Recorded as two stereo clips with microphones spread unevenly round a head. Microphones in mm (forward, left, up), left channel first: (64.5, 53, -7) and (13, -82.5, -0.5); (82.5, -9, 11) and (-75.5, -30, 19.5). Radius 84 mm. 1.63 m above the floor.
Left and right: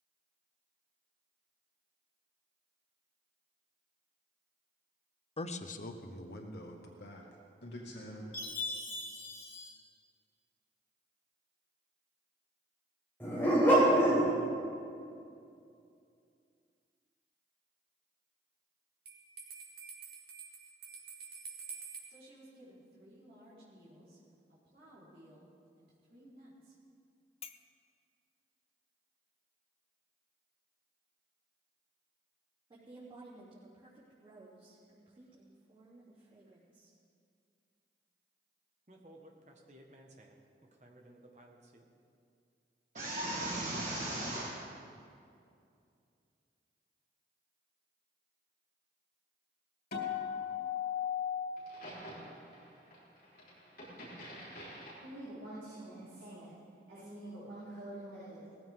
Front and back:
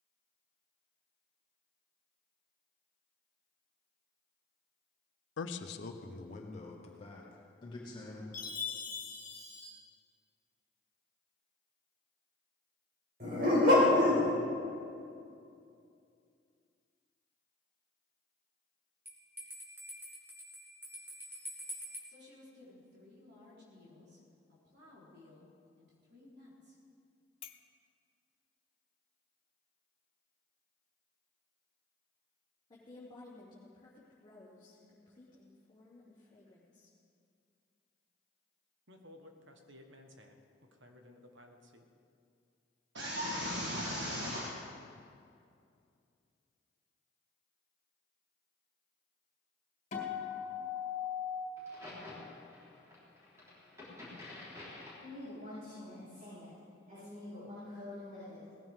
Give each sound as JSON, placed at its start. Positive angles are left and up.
{"t": 5.4, "sound": "a man speaking", "azimuth_deg": 15, "distance_m": 0.8}
{"t": 8.3, "sound": "a chime", "azimuth_deg": 80, "distance_m": 5.5}
{"t": 13.2, "sound": "a dog barking", "azimuth_deg": 150, "distance_m": 3.5}
{"t": 19.1, "sound": "a bell", "azimuth_deg": -95, "distance_m": 2.5}
{"t": 22.1, "sound": "a woman speaking", "azimuth_deg": -150, "distance_m": 4.5}
{"t": 27.4, "sound": "a clink", "azimuth_deg": 50, "distance_m": 0.6}
{"t": 32.7, "sound": "a woman speaking", "azimuth_deg": -55, "distance_m": 3.0}
{"t": 38.9, "sound": "a man speaking", "azimuth_deg": -165, "distance_m": 1.5}
{"t": 43.0, "sound": "a scream", "azimuth_deg": -160, "distance_m": 1.6}
{"t": 49.9, "sound": "a guitar", "azimuth_deg": 60, "distance_m": 3.0}
{"t": 51.6, "sound": "a crack", "azimuth_deg": 115, "distance_m": 4.5}
{"t": 55.0, "sound": "a woman speaking", "azimuth_deg": -135, "distance_m": 7.0}